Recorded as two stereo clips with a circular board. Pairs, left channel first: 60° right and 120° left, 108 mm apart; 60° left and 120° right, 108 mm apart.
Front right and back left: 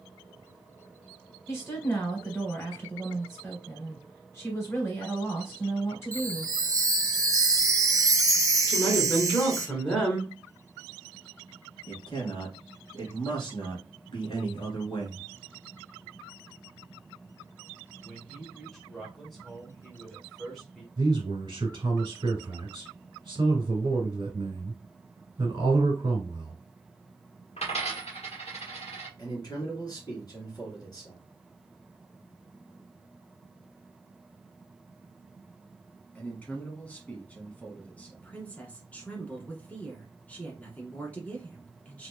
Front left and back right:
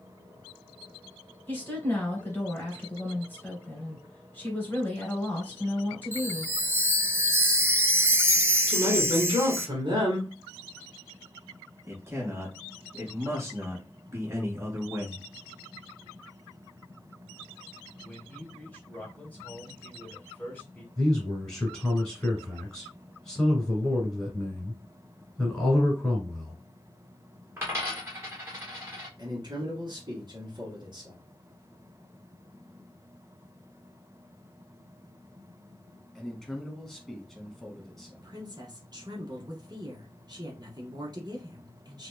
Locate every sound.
1.5 s a woman speaking: 5° right, 2 m
6.1 s a chime: 175° left, 0.6 m
8.7 s a woman speaking: 125° right, 2 m
11.9 s a man speaking: 65° right, 1.9 m
18.0 s a man speaking: 25° left, 1.6 m
21.0 s a man speaking: 140° left, 1.5 m
27.6 s a dropped coin: 50° right, 1.7 m
29.2 s a man speaking: 95° right, 1.9 m
36.1 s a man speaking: 15° right, 1.0 m
38.1 s a woman speaking: 130° right, 1.3 m